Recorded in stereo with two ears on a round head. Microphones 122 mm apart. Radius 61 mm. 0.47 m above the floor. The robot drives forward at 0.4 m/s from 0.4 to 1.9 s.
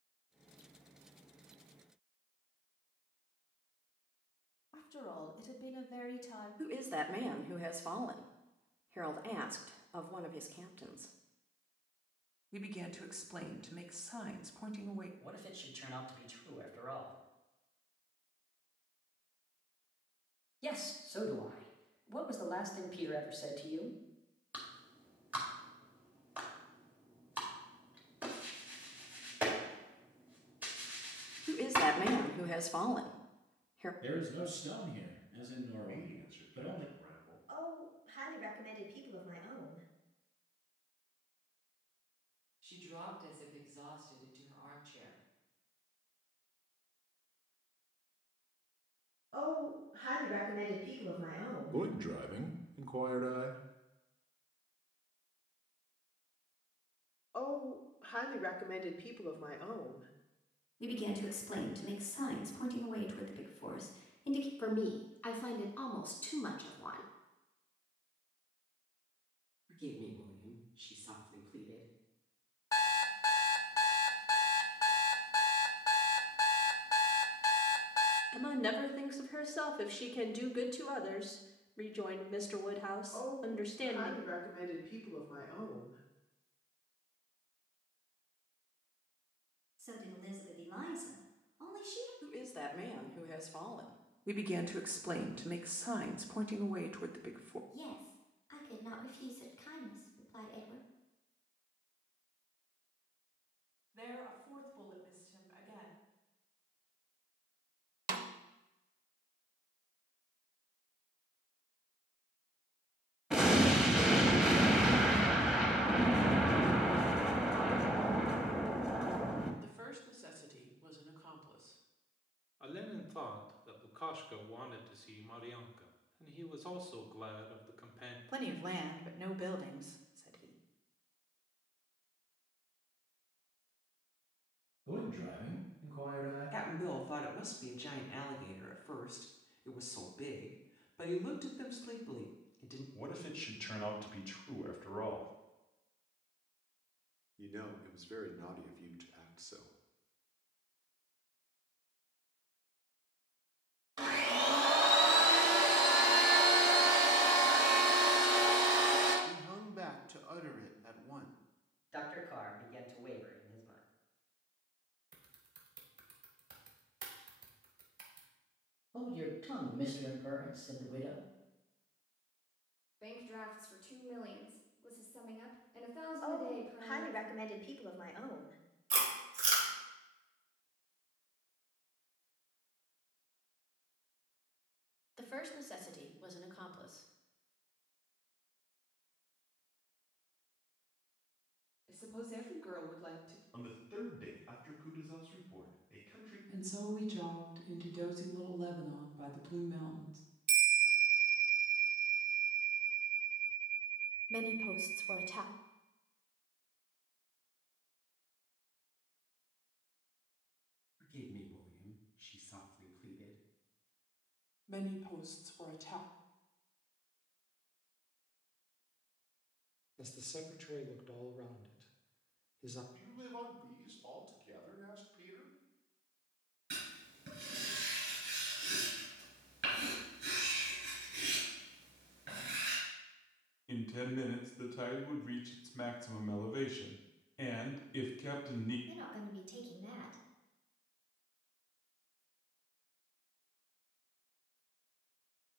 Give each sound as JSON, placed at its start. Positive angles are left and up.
{"t": 4.7, "sound": "a woman speaking", "side_deg": 25, "distance_m": 0.8}
{"t": 6.6, "sound": "a woman speaking", "side_deg": -15, "distance_m": 0.8}
{"t": 12.5, "sound": "a woman speaking", "side_deg": -5, "distance_m": 0.8}
{"t": 15.2, "sound": "a man speaking", "side_deg": -20, "distance_m": 2.0}
{"t": 20.6, "sound": "a man speaking", "side_deg": 5, "distance_m": 2.5}
{"t": 24.5, "sound": "a clap", "side_deg": -15, "distance_m": 1.9}
{"t": 31.5, "sound": "a woman speaking", "side_deg": 5, "distance_m": 0.8}
{"t": 34.0, "sound": "a man speaking", "side_deg": -70, "distance_m": 3.0}
{"t": 35.9, "sound": "a man speaking", "side_deg": -65, "distance_m": 1.9}
{"t": 37.5, "sound": "a woman speaking", "side_deg": -60, "distance_m": 2.5}
{"t": 42.6, "sound": "a woman speaking", "side_deg": -60, "distance_m": 4.0}
{"t": 49.3, "sound": "a woman speaking", "side_deg": -65, "distance_m": 2.5}
{"t": 51.7, "sound": "a man speaking", "side_deg": -35, "distance_m": 0.8}
{"t": 57.3, "sound": "a woman speaking", "side_deg": 10, "distance_m": 1.1}
{"t": 60.8, "sound": "a woman speaking", "side_deg": 35, "distance_m": 1.4}
{"t": 64.6, "sound": "a woman speaking", "side_deg": 15, "distance_m": 1.1}
{"t": 69.7, "sound": "a woman speaking", "side_deg": -35, "distance_m": 3.5}
{"t": 72.7, "sound": "an alarm clock", "side_deg": 25, "distance_m": 0.5}
{"t": 78.3, "sound": "a woman speaking", "side_deg": 5, "distance_m": 1.1}
{"t": 83.1, "sound": "a woman speaking", "side_deg": 20, "distance_m": 1.7}
{"t": 89.8, "sound": "a woman speaking", "side_deg": -25, "distance_m": 3.0}
{"t": 92.2, "sound": "a woman speaking", "side_deg": 0, "distance_m": 1.2}
{"t": 94.3, "sound": "a woman speaking", "side_deg": -15, "distance_m": 0.7}
{"t": 97.7, "sound": "a woman speaking", "side_deg": 25, "distance_m": 1.5}
{"t": 103.9, "sound": "a woman speaking", "side_deg": -15, "distance_m": 3.0}
{"t": 108.1, "sound": "a snare drum", "side_deg": -65, "distance_m": 0.7}
{"t": 113.3, "sound": "an explosion", "side_deg": -5, "distance_m": 1.0}
{"t": 119.6, "sound": "a woman speaking", "side_deg": -20, "distance_m": 1.7}
{"t": 122.6, "sound": "a man speaking", "side_deg": -5, "distance_m": 1.2}
{"t": 128.3, "sound": "a woman speaking", "side_deg": -30, "distance_m": 1.2}
{"t": 134.9, "sound": "a man speaking", "side_deg": -60, "distance_m": 2.5}
{"t": 136.5, "sound": "a woman speaking", "side_deg": 20, "distance_m": 1.2}
{"t": 142.9, "sound": "a man speaking", "side_deg": 10, "distance_m": 1.7}
{"t": 147.4, "sound": "a man speaking", "side_deg": -25, "distance_m": 0.9}
{"t": 154.0, "sound": "a blender", "side_deg": -30, "distance_m": 2.0}
{"t": 159.2, "sound": "a man speaking", "side_deg": -15, "distance_m": 0.8}
{"t": 161.9, "sound": "a man speaking", "side_deg": -5, "distance_m": 3.5}
{"t": 165.1, "sound": "typing on a keyboard", "side_deg": -70, "distance_m": 1.5}
{"t": 168.9, "sound": "a man speaking", "side_deg": -25, "distance_m": 2.0}
{"t": 173.0, "sound": "a woman speaking", "side_deg": 0, "distance_m": 1.5}
{"t": 176.2, "sound": "a woman speaking", "side_deg": 5, "distance_m": 1.6}
{"t": 178.9, "sound": "chewing", "side_deg": -60, "distance_m": 2.0}
{"t": 185.2, "sound": "a woman speaking", "side_deg": 0, "distance_m": 1.7}
{"t": 191.9, "sound": "a woman speaking", "side_deg": 0, "distance_m": 1.9}
{"t": 193.5, "sound": "a man speaking", "side_deg": -10, "distance_m": 1.9}
{"t": 196.5, "sound": "a woman speaking", "side_deg": -60, "distance_m": 3.5}
{"t": 200.5, "sound": "a bell", "side_deg": -70, "distance_m": 0.8}
{"t": 204.3, "sound": "a woman speaking", "side_deg": -10, "distance_m": 0.7}
{"t": 211.0, "sound": "a woman speaking", "side_deg": 10, "distance_m": 2.0}
{"t": 214.7, "sound": "a woman speaking", "side_deg": 25, "distance_m": 1.0}
{"t": 220.0, "sound": "a man speaking", "side_deg": 5, "distance_m": 1.2}
{"t": 222.9, "sound": "a man speaking", "side_deg": -45, "distance_m": 2.5}
{"t": 226.7, "sound": "writing", "side_deg": -85, "distance_m": 4.0}
{"t": 233.7, "sound": "a man speaking", "side_deg": 25, "distance_m": 1.4}
{"t": 238.9, "sound": "a woman speaking", "side_deg": -60, "distance_m": 2.0}